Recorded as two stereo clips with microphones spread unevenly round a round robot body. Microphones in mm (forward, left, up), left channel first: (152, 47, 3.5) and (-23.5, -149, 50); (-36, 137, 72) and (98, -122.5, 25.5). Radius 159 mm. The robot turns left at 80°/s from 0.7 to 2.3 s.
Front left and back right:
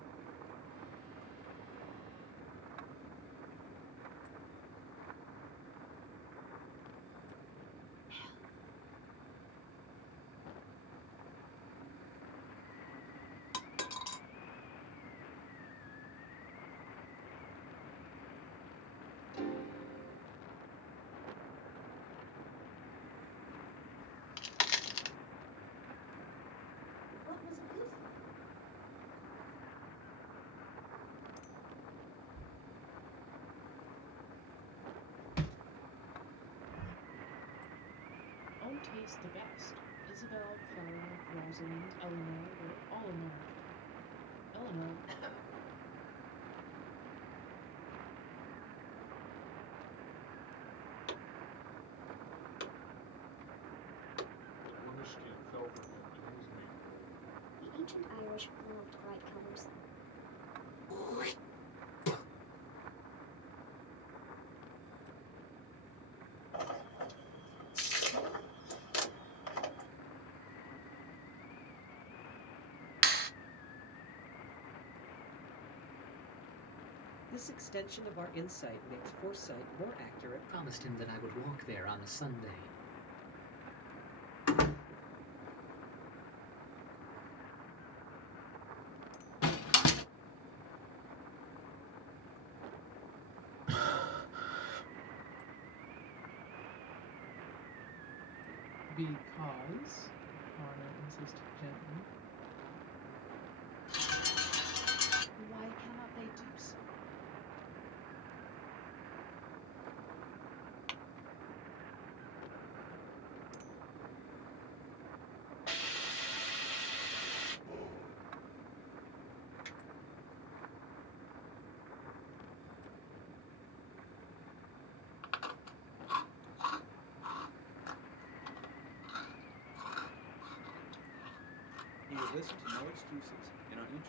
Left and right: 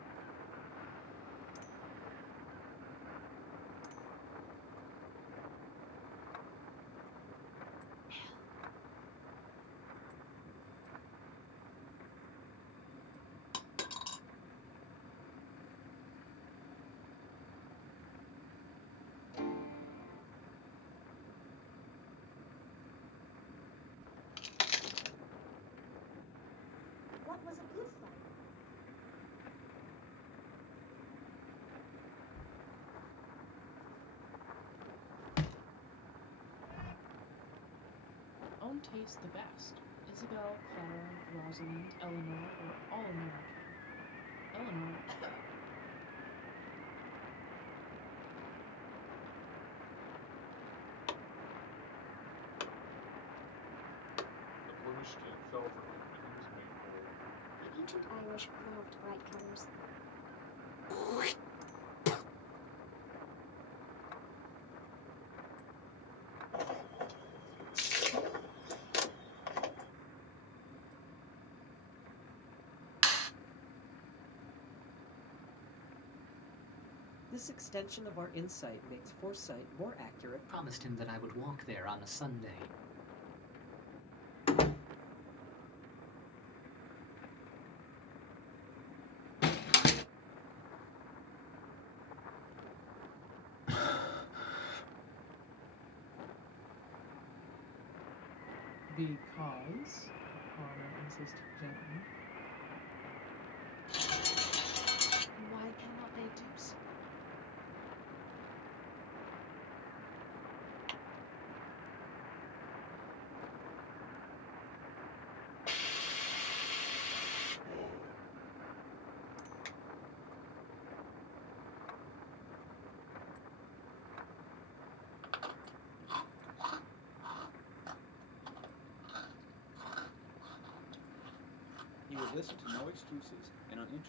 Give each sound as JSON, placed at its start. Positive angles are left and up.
{"t": 8.1, "sound": "whispering", "azimuth_deg": 80, "distance_m": 2.5}
{"t": 13.5, "sound": "a dropped coin", "azimuth_deg": 45, "distance_m": 1.1}
{"t": 19.3, "sound": "a piano", "azimuth_deg": 55, "distance_m": 1.9}
{"t": 24.0, "sound": "a crack", "azimuth_deg": 50, "distance_m": 0.6}
{"t": 27.2, "sound": "a woman speaking", "azimuth_deg": 30, "distance_m": 1.4}
{"t": 32.4, "sound": "a thud", "azimuth_deg": 105, "distance_m": 0.8}
{"t": 38.6, "sound": "a woman speaking", "azimuth_deg": 40, "distance_m": 0.9}
{"t": 45.1, "sound": "a cough", "azimuth_deg": 85, "distance_m": 1.6}
{"t": 51.1, "sound": "chopping", "azimuth_deg": 80, "distance_m": 1.0}
{"t": 54.7, "sound": "a man speaking", "azimuth_deg": 90, "distance_m": 1.8}
{"t": 57.6, "sound": "a woman speaking", "azimuth_deg": 85, "distance_m": 2.0}
{"t": 60.9, "sound": "throat clearing", "azimuth_deg": 90, "distance_m": 0.5}
{"t": 66.5, "sound": "a splash", "azimuth_deg": 60, "distance_m": 1.5}
{"t": 73.0, "sound": "a clap", "azimuth_deg": -75, "distance_m": 0.8}
{"t": 77.3, "sound": "a man speaking", "azimuth_deg": 30, "distance_m": 0.8}
{"t": 80.5, "sound": "a man speaking", "azimuth_deg": 20, "distance_m": 1.5}
{"t": 84.5, "sound": "a door slam", "azimuth_deg": 40, "distance_m": 0.6}
{"t": 89.4, "sound": "a door slam", "azimuth_deg": 55, "distance_m": 0.5}
{"t": 93.7, "sound": "breathing", "azimuth_deg": 180, "distance_m": 0.9}
{"t": 98.9, "sound": "a woman speaking", "azimuth_deg": 20, "distance_m": 0.9}
{"t": 103.9, "sound": "a bird", "azimuth_deg": 40, "distance_m": 0.6}
{"t": 105.3, "sound": "a woman speaking", "azimuth_deg": 120, "distance_m": 1.3}
{"t": 110.9, "sound": "tapping", "azimuth_deg": -45, "distance_m": 1.0}
{"t": 115.7, "sound": "a hiss", "azimuth_deg": 50, "distance_m": 1.7}
{"t": 117.7, "sound": "breathing", "azimuth_deg": 55, "distance_m": 1.2}
{"t": 119.7, "sound": "a finger snap", "azimuth_deg": 110, "distance_m": 1.7}
{"t": 125.2, "sound": "chewing", "azimuth_deg": 15, "distance_m": 0.8}
{"t": 132.1, "sound": "a man speaking", "azimuth_deg": -170, "distance_m": 0.6}